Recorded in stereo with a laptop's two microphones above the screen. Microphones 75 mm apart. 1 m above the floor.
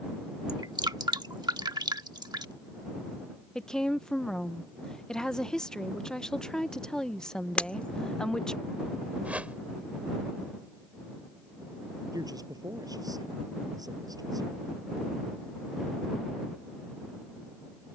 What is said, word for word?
It came from Rome. It has a history which I shall try to tell you some day, and which... You're just before us, said Mister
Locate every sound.
0.5 s dripping: 65° right (ahead or behind)
3.5 s a woman speaking: 10° left (ahead or behind)
7.6 s breaking glass: 15° left (ahead or behind)
9.2 s a whoosh: 15° right (ahead or behind)
12.1 s a man speaking: 55° right (ahead or behind)